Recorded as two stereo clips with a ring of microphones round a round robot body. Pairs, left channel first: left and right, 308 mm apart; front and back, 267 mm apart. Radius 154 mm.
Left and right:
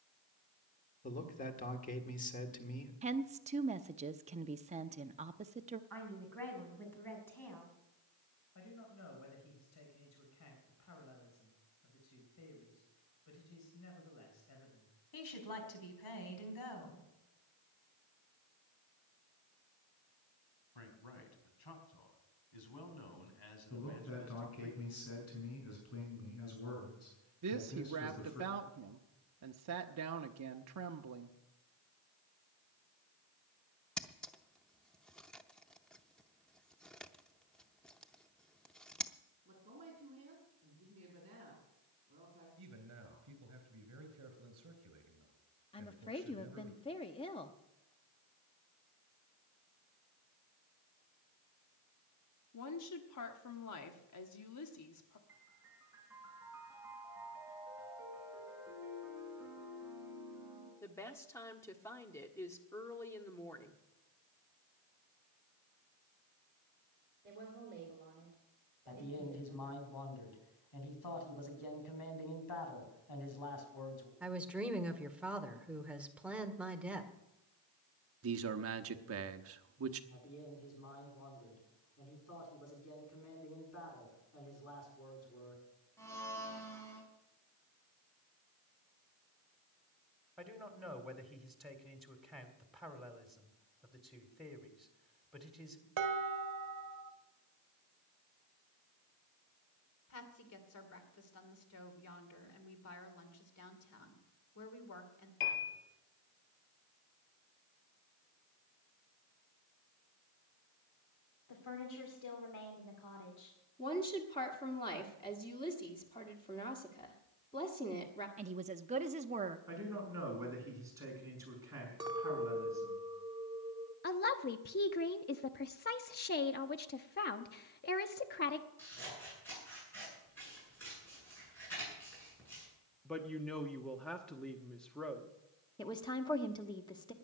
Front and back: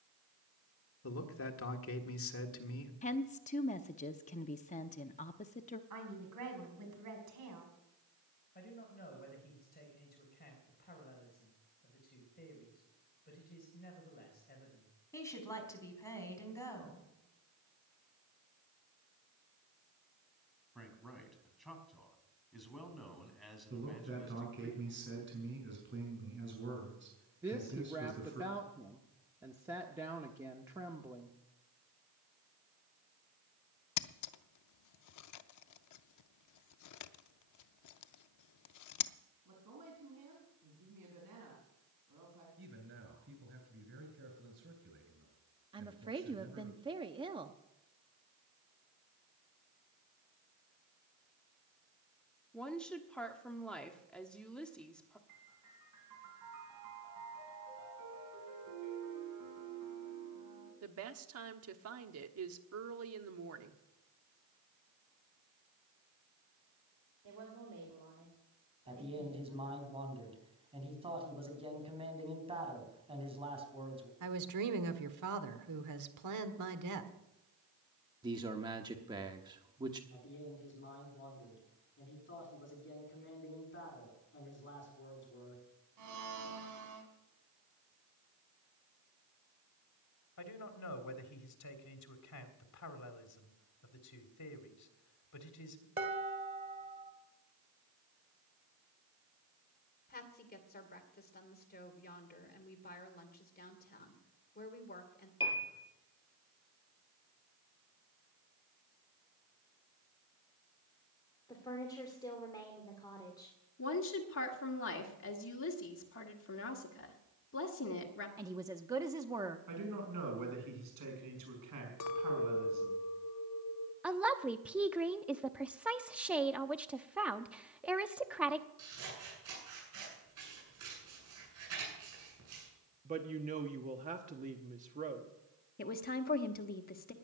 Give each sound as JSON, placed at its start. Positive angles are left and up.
{"t": 1.0, "sound": "a man speaking", "azimuth_deg": 25, "distance_m": 1.7}
{"t": 3.0, "sound": "a woman speaking", "azimuth_deg": -40, "distance_m": 0.6}
{"t": 5.9, "sound": "a woman speaking", "azimuth_deg": 175, "distance_m": 5.0}
{"t": 8.6, "sound": "a man speaking", "azimuth_deg": 55, "distance_m": 3.5}
{"t": 15.1, "sound": "a woman speaking", "azimuth_deg": 80, "distance_m": 4.5}
{"t": 20.8, "sound": "a man speaking", "azimuth_deg": 90, "distance_m": 4.0}
{"t": 23.7, "sound": "a man speaking", "azimuth_deg": 135, "distance_m": 5.5}
{"t": 27.4, "sound": "a woman speaking", "azimuth_deg": -100, "distance_m": 0.8}
{"t": 34.0, "sound": "scissors", "azimuth_deg": 0, "distance_m": 0.6}
{"t": 39.5, "sound": "a woman speaking", "azimuth_deg": -160, "distance_m": 5.0}
{"t": 42.6, "sound": "a man speaking", "azimuth_deg": -130, "distance_m": 3.5}
{"t": 45.7, "sound": "a woman speaking", "azimuth_deg": 140, "distance_m": 0.7}
{"t": 52.5, "sound": "a woman speaking", "azimuth_deg": 85, "distance_m": 1.2}
{"t": 55.3, "sound": "a piano", "azimuth_deg": -175, "distance_m": 4.0}
{"t": 60.8, "sound": "a woman speaking", "azimuth_deg": 170, "distance_m": 1.3}
{"t": 67.2, "sound": "a woman speaking", "azimuth_deg": -145, "distance_m": 3.0}
{"t": 68.9, "sound": "a man speaking", "azimuth_deg": 110, "distance_m": 4.5}
{"t": 74.2, "sound": "a woman speaking", "azimuth_deg": -175, "distance_m": 1.4}
{"t": 78.2, "sound": "a man speaking", "azimuth_deg": -110, "distance_m": 1.0}
{"t": 80.1, "sound": "a man speaking", "azimuth_deg": 45, "distance_m": 7.0}
{"t": 86.0, "sound": "a blender", "azimuth_deg": 170, "distance_m": 3.5}
{"t": 90.4, "sound": "a man speaking", "azimuth_deg": 0, "distance_m": 1.9}
{"t": 96.0, "sound": "dishes clattering", "azimuth_deg": -115, "distance_m": 1.7}
{"t": 100.1, "sound": "a woman speaking", "azimuth_deg": 50, "distance_m": 2.5}
{"t": 105.4, "sound": "a piano", "azimuth_deg": 70, "distance_m": 3.5}
{"t": 111.5, "sound": "a woman speaking", "azimuth_deg": 75, "distance_m": 2.5}
{"t": 113.8, "sound": "a woman speaking", "azimuth_deg": 20, "distance_m": 1.7}
{"t": 118.4, "sound": "a woman speaking", "azimuth_deg": -120, "distance_m": 0.7}
{"t": 119.7, "sound": "a man speaking", "azimuth_deg": -170, "distance_m": 6.0}
{"t": 122.0, "sound": "a clink", "azimuth_deg": -15, "distance_m": 0.7}
{"t": 124.0, "sound": "a woman speaking", "azimuth_deg": 100, "distance_m": 0.8}
{"t": 128.8, "sound": "scissors", "azimuth_deg": 175, "distance_m": 9.0}
{"t": 133.1, "sound": "a woman speaking", "azimuth_deg": 175, "distance_m": 1.1}
{"t": 135.8, "sound": "a woman speaking", "azimuth_deg": 20, "distance_m": 1.1}